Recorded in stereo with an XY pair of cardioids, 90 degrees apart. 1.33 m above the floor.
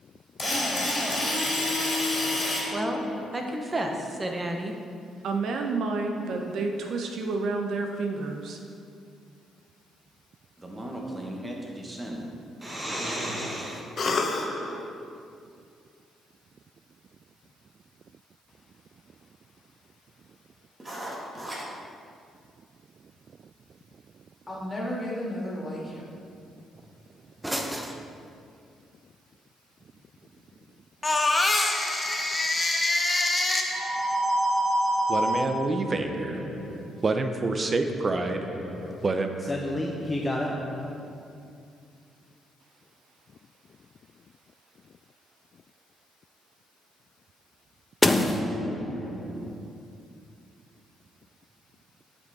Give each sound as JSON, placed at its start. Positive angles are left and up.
{"t": 0.4, "sound": "a drill", "azimuth_deg": 25, "distance_m": 2.5}
{"t": 2.7, "sound": "a woman speaking", "azimuth_deg": -25, "distance_m": 1.1}
{"t": 5.2, "sound": "a woman speaking", "azimuth_deg": -70, "distance_m": 0.9}
{"t": 10.6, "sound": "a man speaking", "azimuth_deg": -20, "distance_m": 1.4}
{"t": 12.6, "sound": "snoring", "azimuth_deg": -20, "distance_m": 1.6}
{"t": 14.0, "sound": "a cough", "azimuth_deg": 45, "distance_m": 1.1}
{"t": 20.8, "sound": "writing", "azimuth_deg": -30, "distance_m": 2.0}
{"t": 24.5, "sound": "a woman speaking", "azimuth_deg": 30, "distance_m": 2.0}
{"t": 26.8, "sound": "a pop", "azimuth_deg": -15, "distance_m": 0.8}
{"t": 31.0, "sound": "a baby crying", "azimuth_deg": 25, "distance_m": 0.9}
{"t": 33.7, "sound": "a phone ringing", "azimuth_deg": -55, "distance_m": 1.9}
{"t": 35.1, "sound": "a man speaking", "azimuth_deg": -35, "distance_m": 0.7}
{"t": 39.4, "sound": "a man speaking", "azimuth_deg": 20, "distance_m": 0.8}
{"t": 48.0, "sound": "a door slam", "azimuth_deg": 20, "distance_m": 0.9}